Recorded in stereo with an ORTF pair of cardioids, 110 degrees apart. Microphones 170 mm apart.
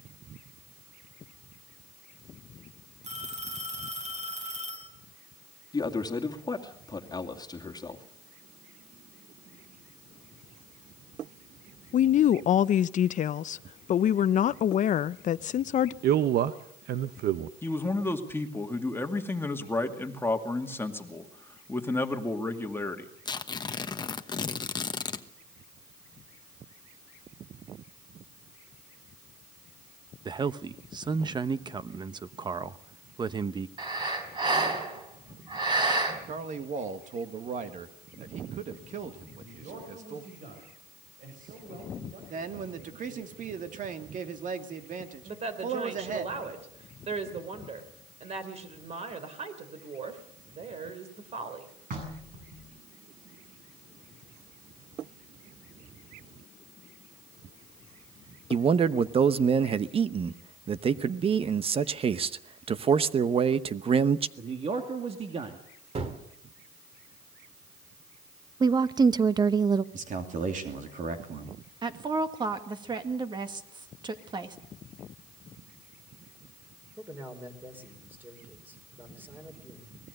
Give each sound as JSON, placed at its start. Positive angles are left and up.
{"t": 3.0, "sound": "a phone ringing", "azimuth_deg": -45, "distance_m": 8.0}
{"t": 5.7, "sound": "a man speaking", "azimuth_deg": 25, "distance_m": 2.5}
{"t": 11.9, "sound": "a woman speaking", "azimuth_deg": 45, "distance_m": 0.5}
{"t": 16.0, "sound": "a man speaking", "azimuth_deg": -65, "distance_m": 1.0}
{"t": 17.6, "sound": "a man speaking", "azimuth_deg": 15, "distance_m": 2.5}
{"t": 23.2, "sound": "tearing paper", "azimuth_deg": 25, "distance_m": 1.1}
{"t": 30.2, "sound": "a man speaking", "azimuth_deg": -25, "distance_m": 0.9}
{"t": 33.8, "sound": "breathing", "azimuth_deg": -25, "distance_m": 4.5}
{"t": 36.3, "sound": "a man speaking", "azimuth_deg": -45, "distance_m": 1.9}
{"t": 39.3, "sound": "a man speaking", "azimuth_deg": -55, "distance_m": 6.5}
{"t": 42.3, "sound": "a man speaking", "azimuth_deg": -50, "distance_m": 2.5}
{"t": 45.2, "sound": "a woman speaking", "azimuth_deg": -40, "distance_m": 3.5}
{"t": 51.9, "sound": "knocking", "azimuth_deg": -55, "distance_m": 8.0}
{"t": 58.5, "sound": "a man speaking", "azimuth_deg": -35, "distance_m": 0.9}
{"t": 64.4, "sound": "a man speaking", "azimuth_deg": -35, "distance_m": 2.0}
{"t": 66.0, "sound": "a gunshot", "azimuth_deg": -35, "distance_m": 2.5}
{"t": 68.6, "sound": "a woman speaking", "azimuth_deg": -25, "distance_m": 0.9}
{"t": 69.9, "sound": "a man speaking", "azimuth_deg": -50, "distance_m": 2.5}
{"t": 71.8, "sound": "a woman speaking", "azimuth_deg": -25, "distance_m": 2.0}
{"t": 77.0, "sound": "a man speaking", "azimuth_deg": -10, "distance_m": 4.5}